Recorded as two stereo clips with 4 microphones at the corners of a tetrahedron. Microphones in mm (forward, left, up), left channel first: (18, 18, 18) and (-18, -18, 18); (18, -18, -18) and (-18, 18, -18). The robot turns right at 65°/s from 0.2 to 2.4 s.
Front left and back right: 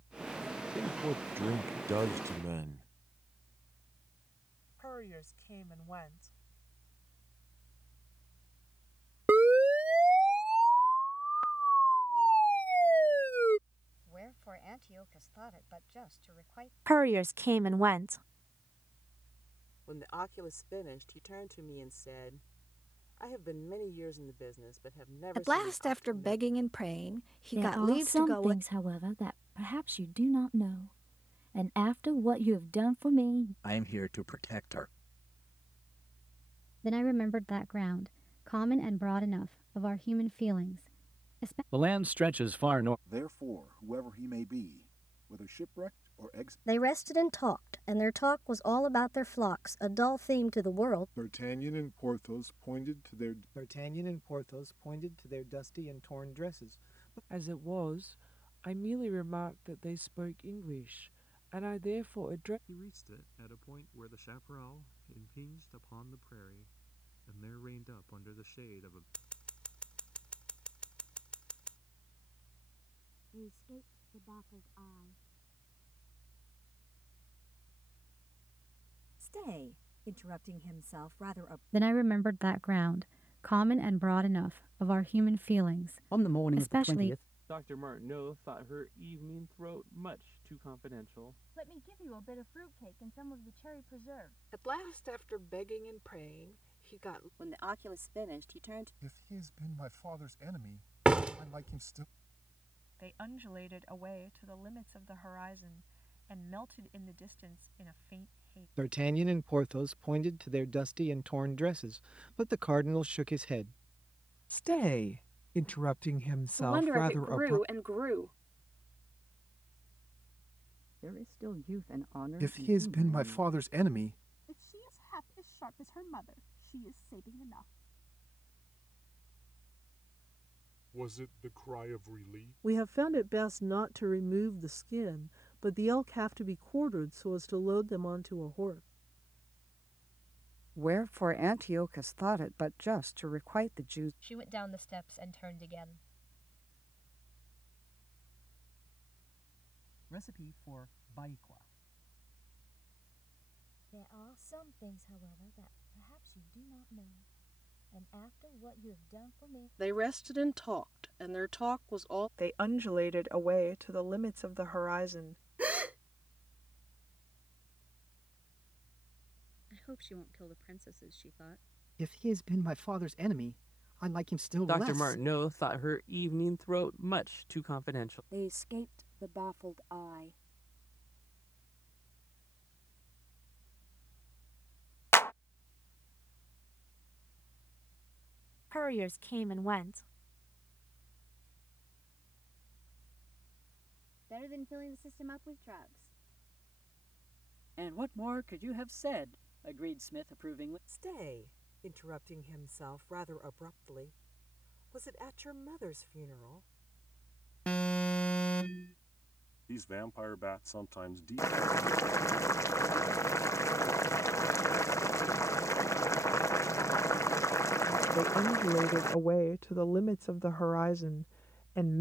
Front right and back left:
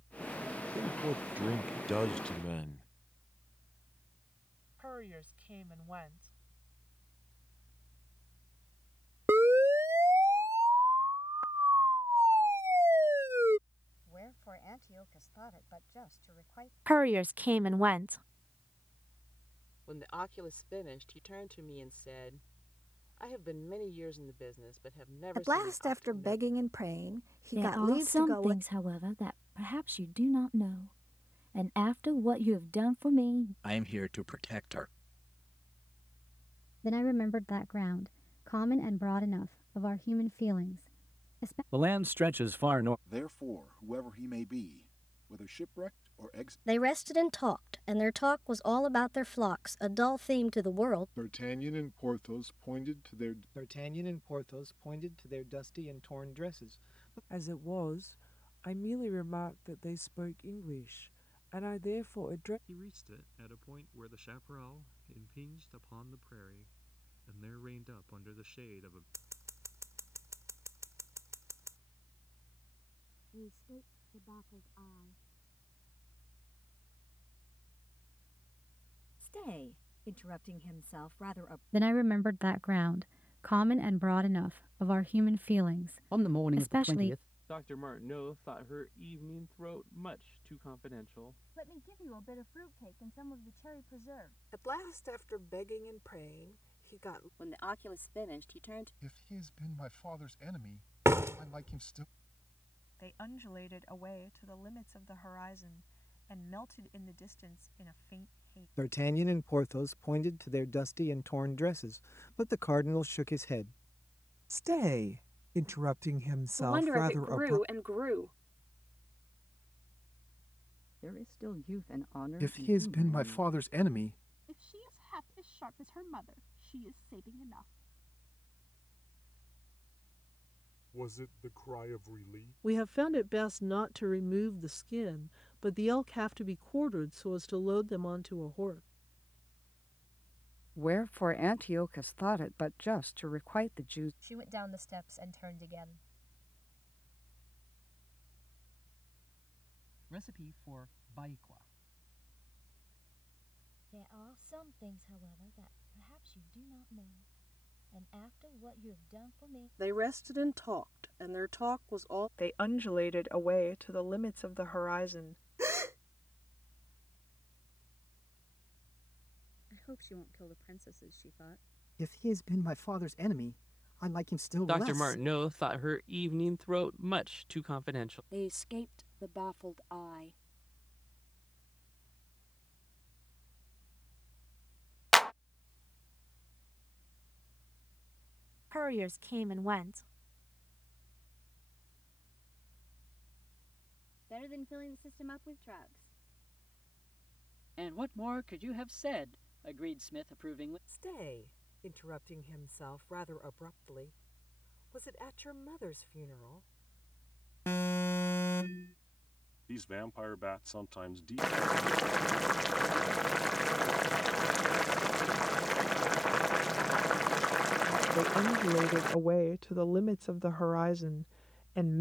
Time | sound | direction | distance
0.8 | a man speaking | 145° left | ?
4.8 | a woman speaking | 70° left | ?
9.3 | a siren | 175° left | ?
14.1 | a woman speaking | 55° right | ?
16.9 | a woman speaking | 170° right | ?
19.9 | a woman speaking | 15° left | ?
25.4 | a woman speaking | 130° left | ?
27.6 | a woman speaking | straight behind | ?
33.6 | a man speaking | 50° left | ?
36.8 | a woman speaking | 35° right | ?
41.7 | a man speaking | 175° left | ?
43.1 | a man speaking | 140° right | ?
46.7 | a woman speaking | 40° left | ?
51.2 | a man speaking | 20° left | ?
53.5 | a man speaking | 20° left | ?
57.3 | a woman speaking | 80° right | ?
62.7 | a man speaking | 60° left | ?
69.1 | scissors | 115° left | ?
73.3 | a woman speaking | 50° right | ?
79.2 | a woman speaking | 105° right | ?
81.7 | a woman speaking | 175° right | ?
86.1 | a man speaking | 75° left | ?
87.5 | a man speaking | 115° right | ?
91.6 | a woman speaking | 15° right | ?
94.5 | a woman speaking | 20° right | ?
97.4 | a woman speaking | 95° right | ?
99.0 | a man speaking | 120° right | ?
101.0 | a door slam | 160° left | ?
103.0 | a woman speaking | 85° right | ?
108.8 | a man speaking | 70° right | ?
114.5 | a woman speaking | 105° left | ?
116.6 | a woman speaking | 175° right | ?
121.0 | a man speaking | 115° right | ?
122.4 | a man speaking | 95° right | ?
124.5 | a woman speaking | 65° left | ?
130.9 | a man speaking | 55° right | ?
132.6 | a woman speaking | 145° right | ?
140.8 | a woman speaking | 100° right | ?
144.2 | a woman speaking | 110° left | ?
150.1 | a man speaking | 65° left | ?
153.9 | a woman speaking | 65° left | ?
159.8 | a woman speaking | 150° left | ?
162.4 | a woman speaking | 100° right | ?
165.6 | a gasp | 165° left | ?
169.7 | a woman speaking | 60° right | ?
172.0 | a man speaking | 70° right | ?
174.7 | a man speaking | 55° left | ?
178.3 | a woman speaking | 145° right | ?
185.1 | a clap | 35° left | ?
188.7 | a woman speaking | 95° left | ?
194.3 | a woman speaking | 105° right | ?
197.8 | a man speaking | 160° right | ?
200.9 | a woman speaking | 100° right | ?
207.7 | an alarm | 20° right | ?
209.7 | a man speaking | 25° left | ?
211.4 | boiling | 40° left | ?
218.2 | a woman speaking | 35° left | ?